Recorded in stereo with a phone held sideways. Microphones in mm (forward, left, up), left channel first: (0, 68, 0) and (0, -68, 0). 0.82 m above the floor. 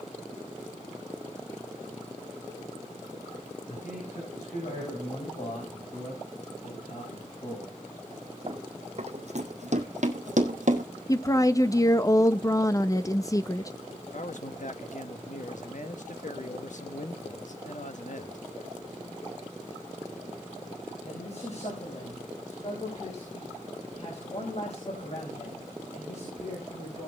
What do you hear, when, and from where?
3.6 s a man speaking: 65° left (ahead or behind), 6 m; by 7.8 s 75° left (ahead or behind), 8 m
8.5 s running footsteps: 45° right (ahead or behind), 2 m; by 10.8 s 65° right (ahead or behind), 1.7 m
11.1 s a woman speaking: 25° left (ahead or behind), 0.6 m
14.1 s a man speaking: 65° left (ahead or behind), 1.0 m
21.0 s a man speaking: 55° left (ahead or behind), 4.5 m